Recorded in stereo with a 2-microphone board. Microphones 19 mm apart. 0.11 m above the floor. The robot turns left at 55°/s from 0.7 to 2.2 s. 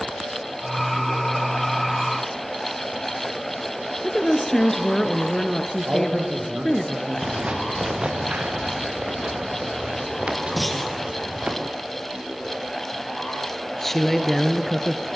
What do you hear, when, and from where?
4.0 s a woman speaking: 25° left (ahead or behind), 1.9 m
5.8 s a man speaking: 70° right (ahead or behind), 7 m
7.2 s footsteps: 85° right, 1.5 m; by 11.6 s 80° right, 4.5 m
10.6 s a clunk: centre (ahead or behind), 3.5 m
13.8 s a woman speaking: 15° left (ahead or behind), 1.8 m